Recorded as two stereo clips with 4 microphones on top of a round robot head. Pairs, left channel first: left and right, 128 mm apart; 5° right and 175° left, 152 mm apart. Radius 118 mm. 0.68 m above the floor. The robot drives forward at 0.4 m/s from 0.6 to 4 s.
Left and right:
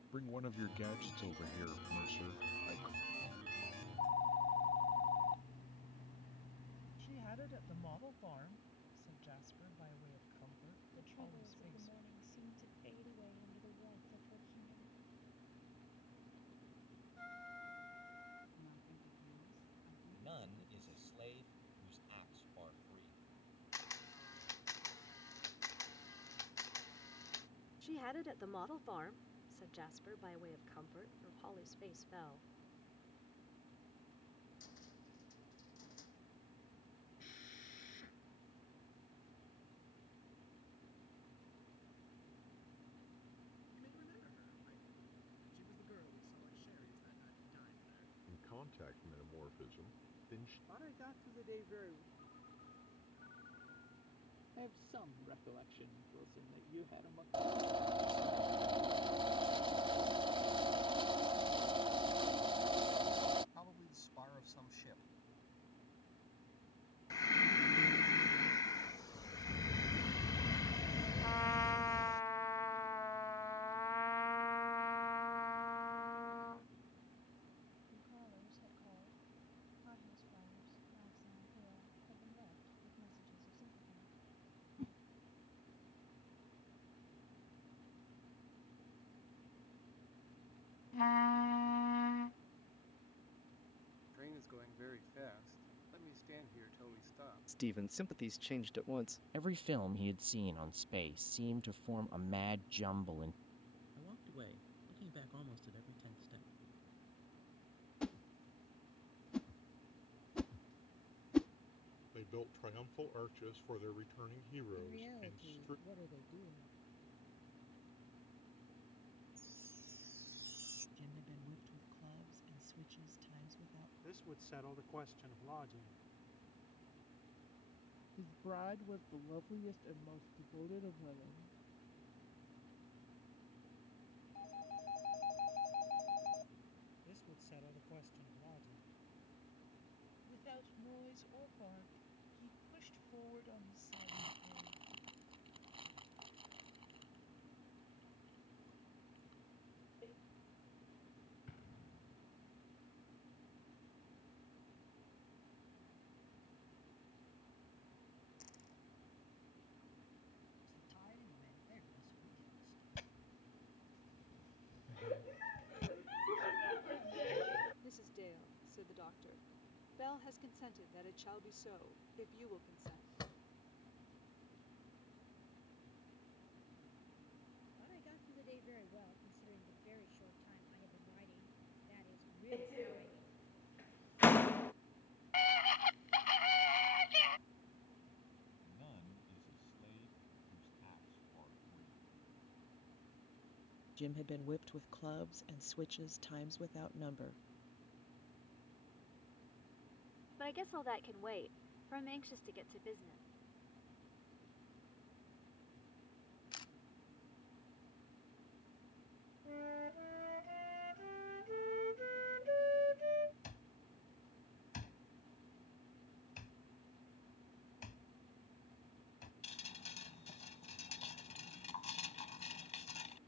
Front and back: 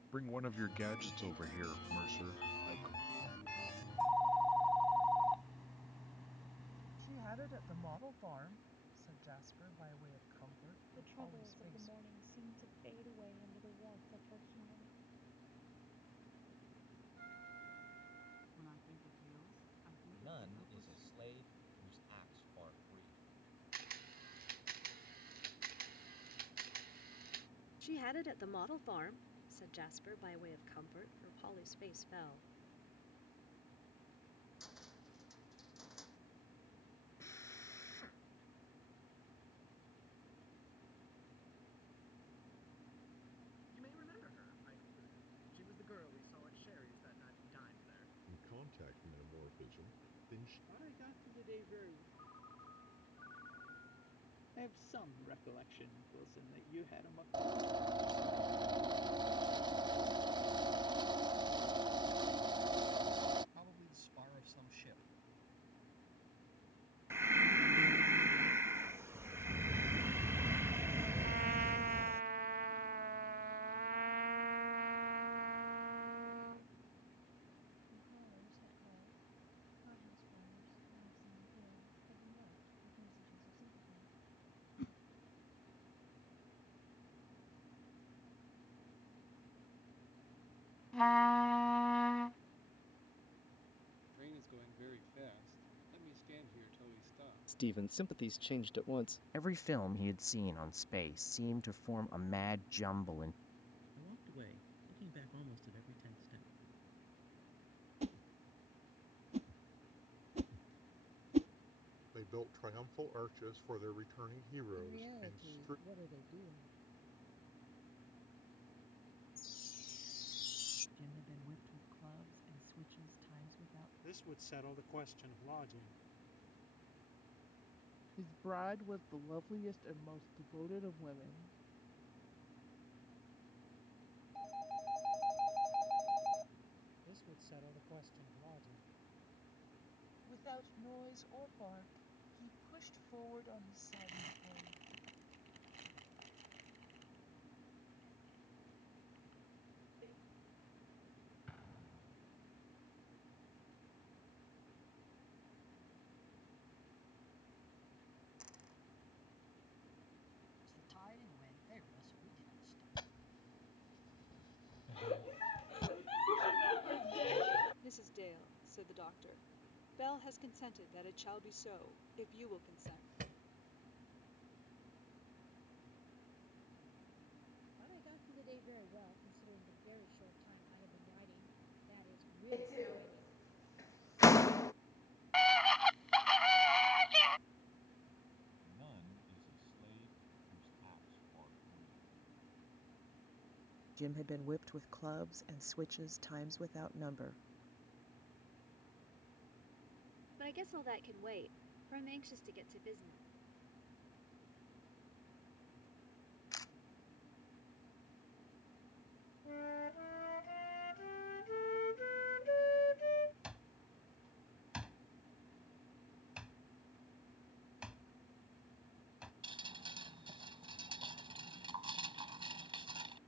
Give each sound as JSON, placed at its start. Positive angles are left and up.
{"t": 0.1, "sound": "a man speaking", "azimuth_deg": 75}
{"t": 1.9, "sound": "an alarm clock", "azimuth_deg": -55}
{"t": 3.8, "sound": "a phone ringing", "azimuth_deg": 85}
{"t": 7.0, "sound": "a woman speaking", "azimuth_deg": 110}
{"t": 10.9, "sound": "a woman speaking", "azimuth_deg": 100}
{"t": 17.2, "sound": "a trumpet", "azimuth_deg": 180}
{"t": 18.6, "sound": "a woman speaking", "azimuth_deg": 95}
{"t": 20.1, "sound": "a man speaking", "azimuth_deg": -120}
{"t": 23.7, "sound": "a camera shutter", "azimuth_deg": 155}
{"t": 27.8, "sound": "a woman speaking", "azimuth_deg": 0}
{"t": 34.6, "sound": "a cupboard door", "azimuth_deg": 90}
{"t": 37.2, "sound": "a drill", "azimuth_deg": 65}
{"t": 43.7, "sound": "a man speaking", "azimuth_deg": 75}
{"t": 48.3, "sound": "a man speaking", "azimuth_deg": 165}
{"t": 50.7, "sound": "a woman speaking", "azimuth_deg": -155}
{"t": 52.1, "sound": "a ringtone", "azimuth_deg": 60}
{"t": 54.6, "sound": "a man speaking", "azimuth_deg": -45}
{"t": 57.3, "sound": "a drill", "azimuth_deg": -125}
{"t": 63.5, "sound": "a man speaking", "azimuth_deg": 150}
{"t": 67.1, "sound": "breathing", "azimuth_deg": 115}
{"t": 71.2, "sound": "a trumpet", "azimuth_deg": 155}
{"t": 77.9, "sound": "a woman speaking", "azimuth_deg": -145}
{"t": 84.8, "sound": "a whoosh", "azimuth_deg": -30}
{"t": 90.9, "sound": "a trumpet", "azimuth_deg": 80}
{"t": 94.1, "sound": "a man speaking", "azimuth_deg": -155}
{"t": 97.5, "sound": "a man speaking", "azimuth_deg": 0}
{"t": 99.3, "sound": "a man speaking", "azimuth_deg": -65}
{"t": 104.0, "sound": "a man speaking", "azimuth_deg": -135}
{"t": 108.0, "sound": "a whoosh", "azimuth_deg": 170}
{"t": 112.1, "sound": "a man speaking", "azimuth_deg": 115}
{"t": 114.8, "sound": "a man speaking", "azimuth_deg": 125}
{"t": 119.4, "sound": "a chime", "azimuth_deg": -15}
{"t": 121.0, "sound": "a woman speaking", "azimuth_deg": -105}
{"t": 124.0, "sound": "a man speaking", "azimuth_deg": 10}
{"t": 128.2, "sound": "a woman speaking", "azimuth_deg": 80}
{"t": 134.3, "sound": "a phone ringing", "azimuth_deg": 90}
{"t": 137.1, "sound": "a man speaking", "azimuth_deg": 120}
{"t": 140.3, "sound": "a woman speaking", "azimuth_deg": 60}
{"t": 143.9, "sound": "crumpling", "azimuth_deg": -135}
{"t": 150.0, "sound": "a door slam", "azimuth_deg": 165}
{"t": 151.5, "sound": "an explosion", "azimuth_deg": 80}
{"t": 158.4, "sound": "a dropped coin", "azimuth_deg": 95}
{"t": 160.6, "sound": "a man speaking", "azimuth_deg": 85}
{"t": 162.9, "sound": "tearing paper", "azimuth_deg": 55}
{"t": 164.9, "sound": "a giggle", "azimuth_deg": 50}
{"t": 167.8, "sound": "a woman speaking", "azimuth_deg": 40}
{"t": 172.8, "sound": "a drawer", "azimuth_deg": 145}
{"t": 177.8, "sound": "a woman speaking", "azimuth_deg": 120}
{"t": 182.5, "sound": "a door slam", "azimuth_deg": 40}
{"t": 185.3, "sound": "a scream", "azimuth_deg": 85}
{"t": 188.6, "sound": "a man speaking", "azimuth_deg": 125}
{"t": 194.0, "sound": "a woman speaking", "azimuth_deg": 110}
{"t": 200.4, "sound": "a woman speaking", "azimuth_deg": 165}
{"t": 206.5, "sound": "a camera shutter", "azimuth_deg": 55}
{"t": 209.4, "sound": "a flute", "azimuth_deg": -50}
{"t": 213.4, "sound": "an alarm clock", "azimuth_deg": 95}
{"t": 219.4, "sound": "dripping", "azimuth_deg": 120}